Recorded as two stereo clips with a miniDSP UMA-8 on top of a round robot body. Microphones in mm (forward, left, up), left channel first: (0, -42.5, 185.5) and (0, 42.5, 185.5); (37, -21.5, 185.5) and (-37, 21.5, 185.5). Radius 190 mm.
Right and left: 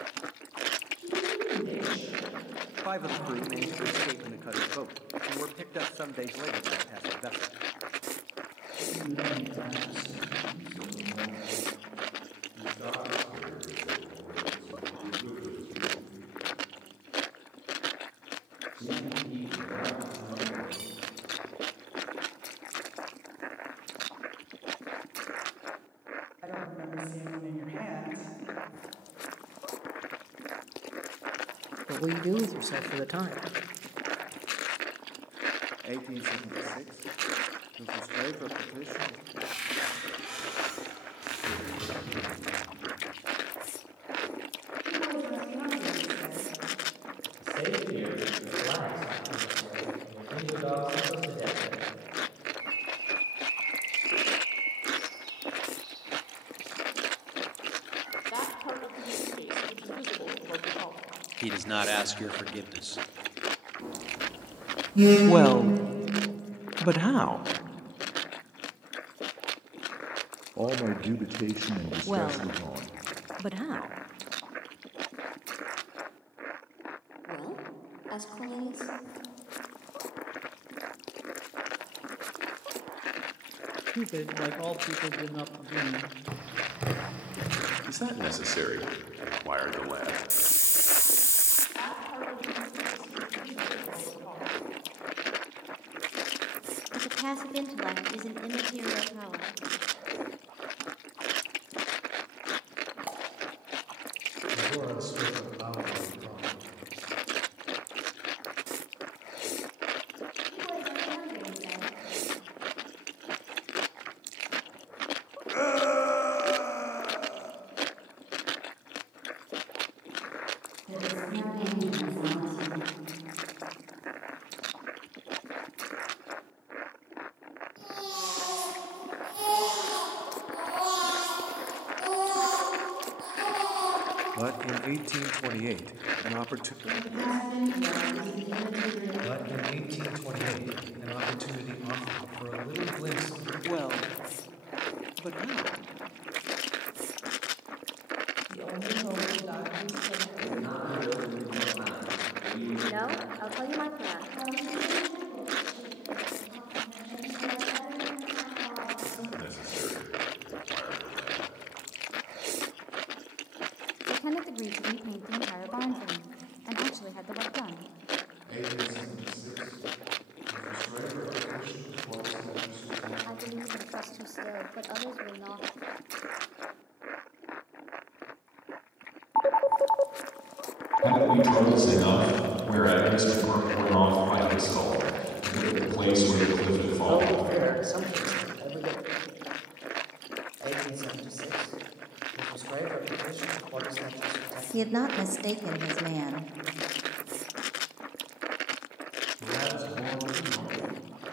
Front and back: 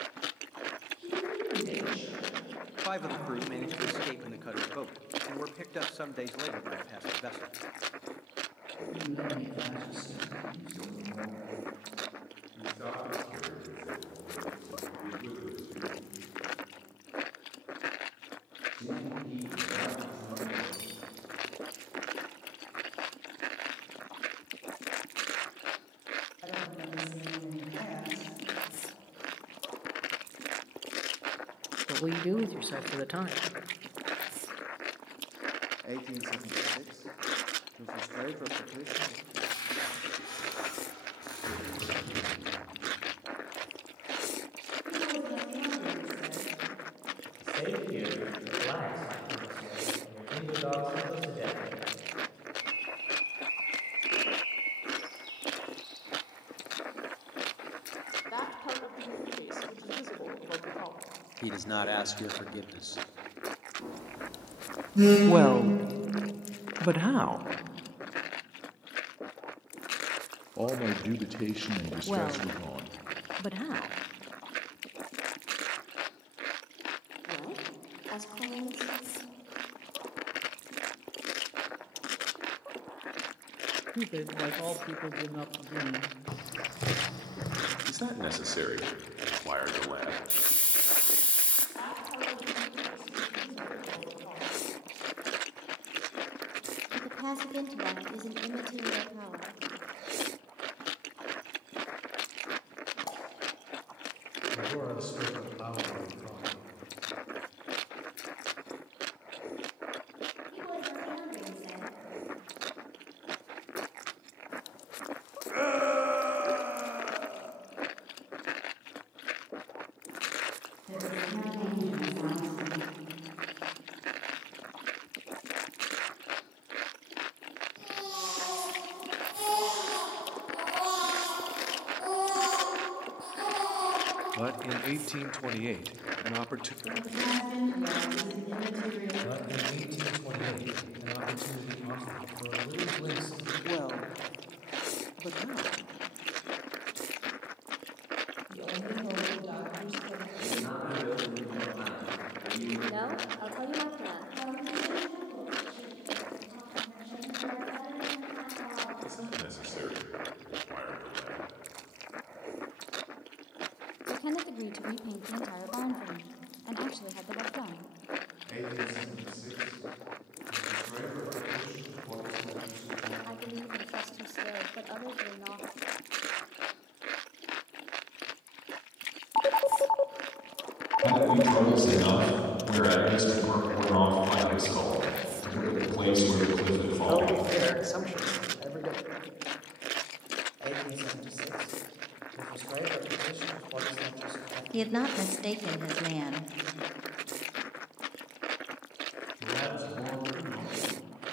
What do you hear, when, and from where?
0.9 s a woman speaking: 80° left, 7 m
2.9 s a man speaking: 60° left, 1.1 m
8.8 s a man speaking: 120° left, 7 m
12.6 s a man speaking: 80° left, 9 m
18.7 s a man speaking: 150° left, 7.5 m
20.7 s cutlery clinking: 10° left, 2.0 m
26.4 s a woman speaking: 15° left, 4 m
31.9 s a man speaking: 90° left, 0.9 m
35.8 s a man speaking: 135° left, 1.3 m
39.4 s a cupboard door: 10° left, 3.5 m
44.9 s a woman speaking: 155° left, 5.5 m
47.3 s a man speaking: 50° left, 3.5 m
52.6 s a bird: 125° left, 2 m
58.3 s a woman speaking: 70° right, 1.8 m
61.4 s a man speaking: straight ahead, 1.0 m
63.8 s a phone buzzing: 105° left, 8 m
65.3 s a woman speaking: 160° right, 0.9 m
70.6 s a man speaking: 55° left, 1.0 m
72.1 s a woman speaking: 25° left, 0.8 m
77.3 s a woman speaking: 70° right, 2 m
83.9 s a man speaking: 155° right, 0.9 m
86.3 s tapping: 15° left, 0.6 m
87.9 s a man speaking: 125° left, 1.8 m
90.3 s a hiss: 95° right, 1.0 m
91.8 s a woman speaking: 35° right, 4.5 m
97.0 s a woman speaking: 170° left, 1.5 m
103.0 s a pop: 15° left, 1.2 m
104.5 s a man speaking: 50° left, 3 m
110.5 s a woman speaking: 160° left, 5 m
115.5 s a shout: 145° right, 2 m
120.9 s a woman speaking: 90° left, 6 m
127.8 s a baby crying: 120° left, 8 m
134.3 s a man speaking: 85° left, 0.9 m
136.8 s a woman speaking: 50° left, 9.5 m
139.2 s a man speaking: 10° right, 3.5 m
143.6 s a woman speaking: 15° right, 1.5 m
148.5 s a woman speaking: 150° left, 4 m
150.4 s a man speaking: 45° left, 7.5 m
152.8 s a woman speaking: 150° left, 2 m
154.3 s a woman speaking: 130° left, 7.5 m
159.0 s a man speaking: 150° right, 3.5 m
164.1 s a woman speaking: 45° right, 1.1 m
168.5 s a man speaking: 80° left, 7 m
173.2 s a woman speaking: 115° left, 1.2 m
179.3 s a phone ringing: 50° right, 0.5 m
181.0 s a man speaking: 55° right, 6 m
187.1 s a man speaking: 65° left, 2.5 m
190.6 s a man speaking: 120° left, 3 m
194.7 s a woman speaking: 75° left, 1.4 m
199.4 s a man speaking: 30° left, 4.5 m